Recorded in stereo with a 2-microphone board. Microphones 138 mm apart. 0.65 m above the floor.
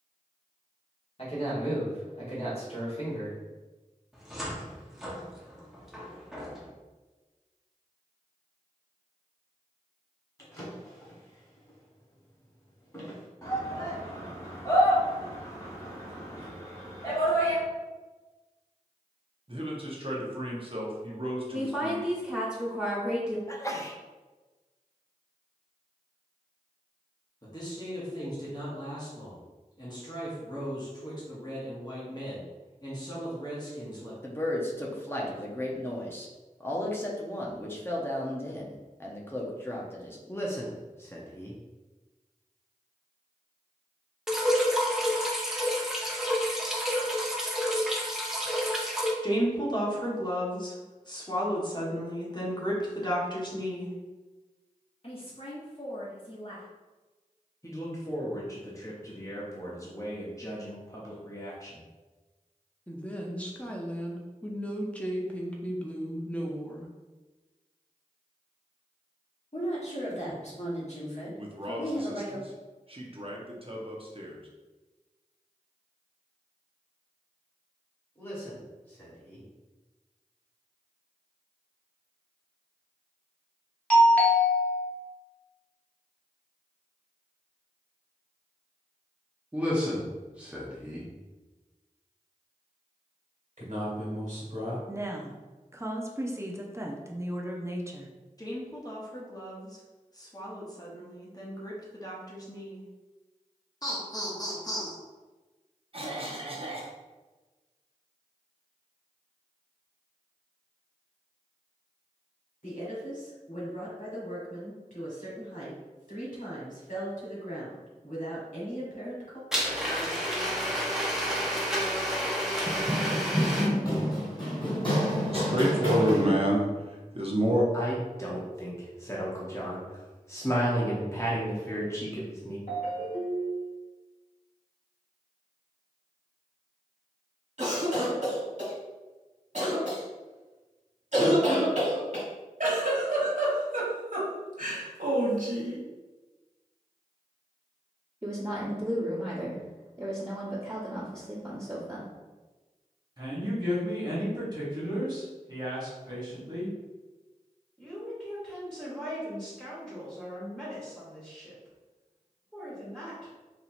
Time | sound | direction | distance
1.2 | a man speaking | 45° left (ahead or behind) | 1.7 m
4.1 | a cupboard door | centre (ahead or behind) | 0.9 m
10.4 | a drawer | 20° left (ahead or behind) | 1.5 m
13.4 | a shout | 20° left (ahead or behind) | 1.4 m
19.5 | a man speaking | 40° right (ahead or behind) | 0.9 m
21.5 | a woman speaking | 5° right (ahead or behind) | 1.3 m
23.5 | a sneeze | 20° left (ahead or behind) | 0.5 m
27.4 | a man speaking | 30° left (ahead or behind) | 1.1 m
34.2 | a man speaking | 15° left (ahead or behind) | 0.7 m
40.3 | a man speaking | 15° left (ahead or behind) | 0.5 m
44.3 | dripping | 5° right (ahead or behind) | 0.5 m
49.2 | a woman speaking | 30° left (ahead or behind) | 1.1 m
55.0 | a woman speaking | 45° left (ahead or behind) | 0.7 m
57.6 | a man speaking | 20° left (ahead or behind) | 0.8 m
62.9 | a woman speaking | 10° left (ahead or behind) | 0.6 m
69.5 | a woman speaking | 55° left (ahead or behind) | 1.4 m
71.4 | a man speaking | 40° right (ahead or behind) | 0.7 m
78.2 | a man speaking | 15° left (ahead or behind) | 1.8 m
83.9 | a doorbell | 10° left (ahead or behind) | 1.0 m
89.5 | a man speaking | 10° right (ahead or behind) | 0.8 m
93.6 | a man speaking | 60° right (ahead or behind) | 1.7 m
94.9 | a woman speaking | 20° right (ahead or behind) | 0.5 m
98.4 | a woman speaking | 25° left (ahead or behind) | 0.9 m
103.8 | laughter | 25° left (ahead or behind) | 0.8 m
105.9 | a cough | 45° right (ahead or behind) | 0.7 m
112.6 | a woman speaking | 70° left (ahead or behind) | 1.8 m
119.5 | a blender | 5° right (ahead or behind) | 0.7 m
122.7 | running footsteps | 20° right (ahead or behind) | 0.7 m
125.3 | a man speaking | 45° right (ahead or behind) | 0.7 m
127.7 | a man speaking | 20° left (ahead or behind) | 0.8 m
132.7 | a ringtone | 60° left (ahead or behind) | 1.9 m
137.6 | a cough | 55° right (ahead or behind) | 2.0 m
142.6 | a giggle | 70° right (ahead or behind) | 0.9 m
148.2 | a woman speaking | 20° right (ahead or behind) | 1.3 m
153.2 | a man speaking | 30° right (ahead or behind) | 1.6 m
157.8 | a woman speaking | 5° right (ahead or behind) | 1.4 m